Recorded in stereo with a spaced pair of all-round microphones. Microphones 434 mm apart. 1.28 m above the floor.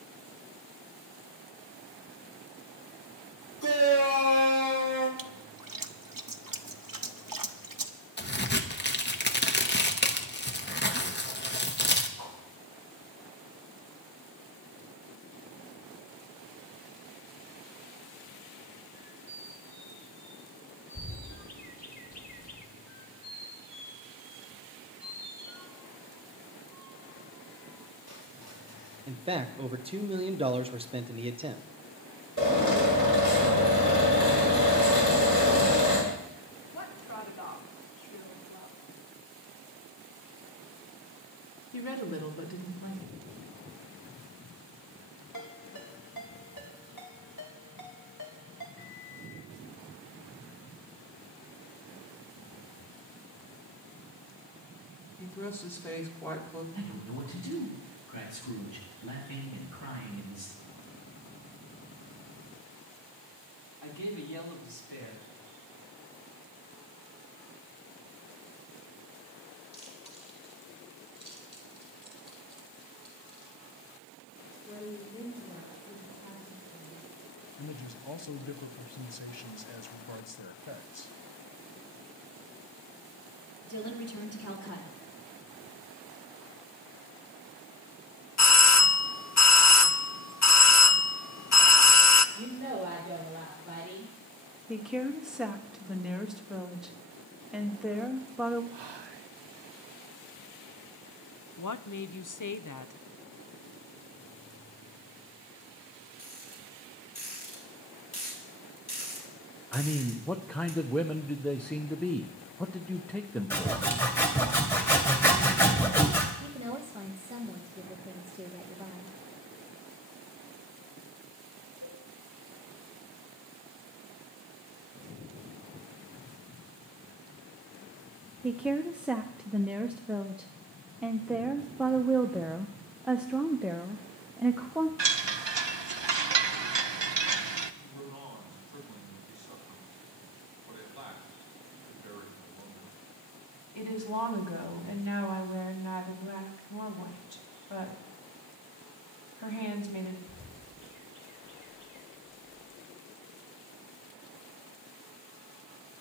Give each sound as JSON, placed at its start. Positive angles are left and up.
{"t": 3.6, "sound": "a shout", "side_deg": 45, "distance_m": 3.5}
{"t": 5.2, "sound": "a splash", "side_deg": -50, "distance_m": 0.8}
{"t": 8.2, "sound": "a crack", "side_deg": 25, "distance_m": 1.0}
{"t": 12.2, "sound": "a whoosh", "side_deg": 65, "distance_m": 3.5}
{"t": 18.9, "sound": "a squeak", "side_deg": 80, "distance_m": 5.0}
{"t": 20.9, "sound": "a bird", "side_deg": 20, "distance_m": 1.0}
{"t": 22.9, "sound": "a squeak", "side_deg": 55, "distance_m": 6.5}
{"t": 29.1, "sound": "a man speaking", "side_deg": -15, "distance_m": 0.9}
{"t": 32.4, "sound": "a drill", "side_deg": 45, "distance_m": 8.5}
{"t": 36.7, "sound": "a woman speaking", "side_deg": 45, "distance_m": 3.0}
{"t": 41.7, "sound": "a woman speaking", "side_deg": 55, "distance_m": 2.5}
{"t": 45.3, "sound": "a ringtone", "side_deg": 55, "distance_m": 2.5}
{"t": 48.8, "sound": "a microwave", "side_deg": -15, "distance_m": 2.5}
{"t": 55.2, "sound": "a woman speaking", "side_deg": 5, "distance_m": 3.0}
{"t": 56.7, "sound": "a man speaking", "side_deg": 45, "distance_m": 8.0}
{"t": 60.6, "sound": "a gunshot", "side_deg": 30, "distance_m": 8.0}
{"t": 63.8, "sound": "a man speaking", "side_deg": 65, "distance_m": 3.5}
{"t": 69.7, "sound": "chewing", "side_deg": 15, "distance_m": 4.0}
{"t": 74.7, "sound": "a woman speaking", "side_deg": 15, "distance_m": 4.0}
{"t": 77.6, "sound": "a man speaking", "side_deg": 75, "distance_m": 1.0}
{"t": 83.6, "sound": "a woman speaking", "side_deg": 35, "distance_m": 3.5}
{"t": 88.4, "sound": "a doorbell", "side_deg": 40, "distance_m": 0.6}
{"t": 92.3, "sound": "a woman speaking", "side_deg": -25, "distance_m": 5.5}
{"t": 94.7, "sound": "a woman speaking", "side_deg": 0, "distance_m": 1.3}
{"t": 98.7, "sound": "whispering", "side_deg": -70, "distance_m": 0.7}
{"t": 101.6, "sound": "a woman speaking", "side_deg": 45, "distance_m": 0.6}
{"t": 106.2, "sound": "a rattle", "side_deg": 55, "distance_m": 4.5}
{"t": 109.7, "sound": "a man speaking", "side_deg": 5, "distance_m": 0.7}
{"t": 113.5, "sound": "sawing", "side_deg": 5, "distance_m": 2.5}
{"t": 116.4, "sound": "a woman speaking", "side_deg": -15, "distance_m": 1.3}
{"t": 121.8, "sound": "a cowbell", "side_deg": 55, "distance_m": 6.5}
{"t": 128.4, "sound": "a woman speaking", "side_deg": -5, "distance_m": 0.7}
{"t": 135.0, "sound": "a chime", "side_deg": -75, "distance_m": 0.7}
{"t": 137.8, "sound": "a man speaking", "side_deg": 70, "distance_m": 6.0}
{"t": 143.8, "sound": "a woman speaking", "side_deg": 85, "distance_m": 2.5}
{"t": 150.3, "sound": "a bird", "side_deg": 50, "distance_m": 3.0}